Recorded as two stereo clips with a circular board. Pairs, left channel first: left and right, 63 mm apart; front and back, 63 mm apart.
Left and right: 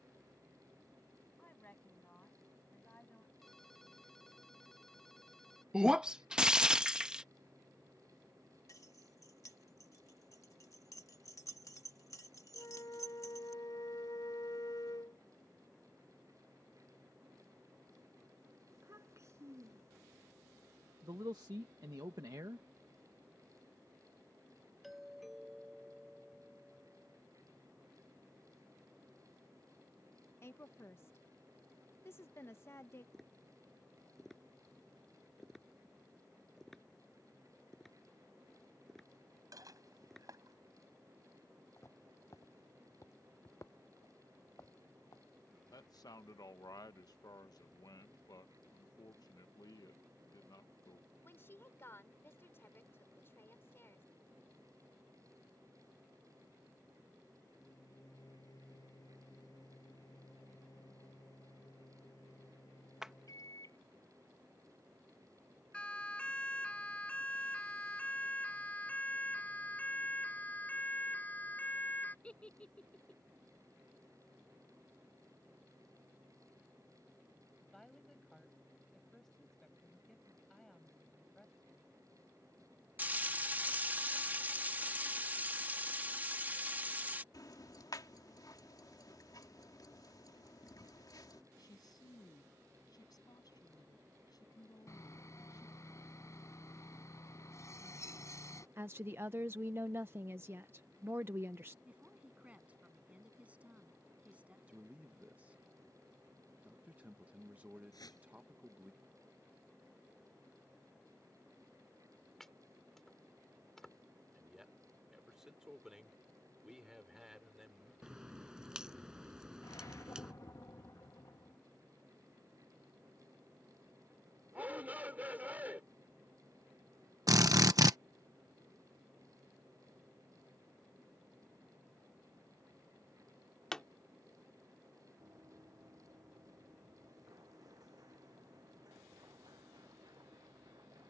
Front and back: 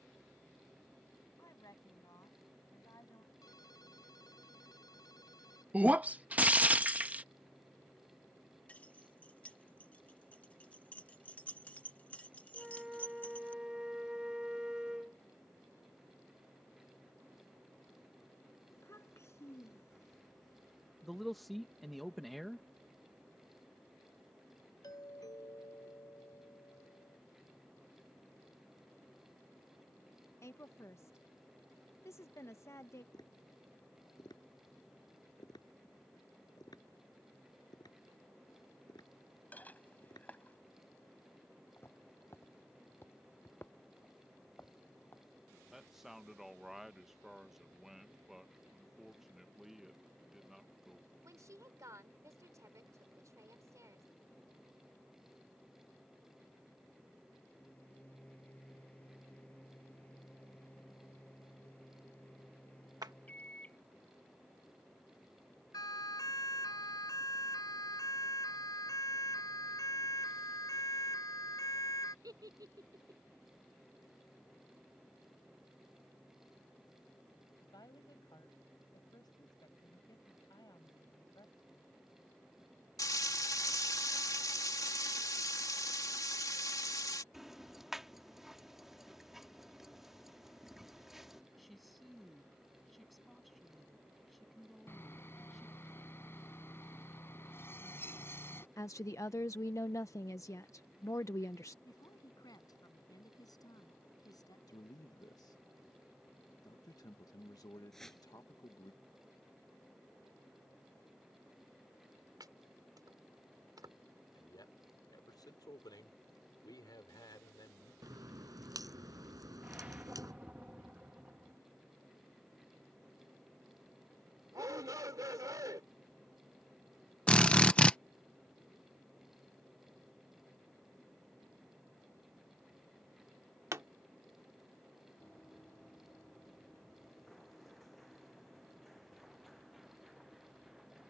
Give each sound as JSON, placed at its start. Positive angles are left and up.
{"t": 1.4, "sound": "a woman speaking", "azimuth_deg": 30}
{"t": 3.4, "sound": "a ringtone", "azimuth_deg": 5}
{"t": 5.7, "sound": "breaking glass", "azimuth_deg": -155}
{"t": 8.7, "sound": "keys jangling", "azimuth_deg": 65}
{"t": 12.5, "sound": "a flute", "azimuth_deg": 105}
{"t": 18.7, "sound": "a child speaking", "azimuth_deg": -50}
{"t": 21.0, "sound": "a man speaking", "azimuth_deg": -90}
{"t": 24.8, "sound": "a doorbell", "azimuth_deg": 0}
{"t": 30.4, "sound": "a woman speaking", "azimuth_deg": 45}
{"t": 33.1, "sound": "tapping", "azimuth_deg": 5}
{"t": 39.5, "sound": "dishes clattering", "azimuth_deg": -65}
{"t": 41.8, "sound": "footsteps", "azimuth_deg": 50}
{"t": 45.7, "sound": "a man speaking", "azimuth_deg": 95}
{"t": 51.2, "sound": "a woman speaking", "azimuth_deg": 140}
{"t": 57.5, "sound": "a microwave", "azimuth_deg": 65}
{"t": 63.0, "sound": "a clap", "azimuth_deg": -170}
{"t": 65.7, "sound": "a siren", "azimuth_deg": 20}
{"t": 72.2, "sound": "a giggle", "azimuth_deg": 160}
{"t": 77.6, "sound": "a woman speaking", "azimuth_deg": 5}
{"t": 83.0, "sound": "frying", "azimuth_deg": -25}
{"t": 87.3, "sound": "ticking", "azimuth_deg": 95}
{"t": 91.6, "sound": "a woman speaking", "azimuth_deg": 90}
{"t": 94.9, "sound": "sawing", "azimuth_deg": 50}
{"t": 98.8, "sound": "a woman speaking", "azimuth_deg": -40}
{"t": 101.8, "sound": "a woman speaking", "azimuth_deg": -20}
{"t": 104.7, "sound": "a man speaking", "azimuth_deg": -20}
{"t": 107.9, "sound": "a whoosh", "azimuth_deg": 85}
{"t": 112.4, "sound": "chopping", "azimuth_deg": 175}
{"t": 114.3, "sound": "a man speaking", "azimuth_deg": -10}
{"t": 118.0, "sound": "a crack", "azimuth_deg": -170}
{"t": 119.6, "sound": "a whoosh", "azimuth_deg": 115}
{"t": 124.5, "sound": "a shout", "azimuth_deg": -155}
{"t": 127.3, "sound": "a drill", "azimuth_deg": -70}
{"t": 133.7, "sound": "a pop", "azimuth_deg": 165}
{"t": 135.2, "sound": "running footsteps", "azimuth_deg": -70}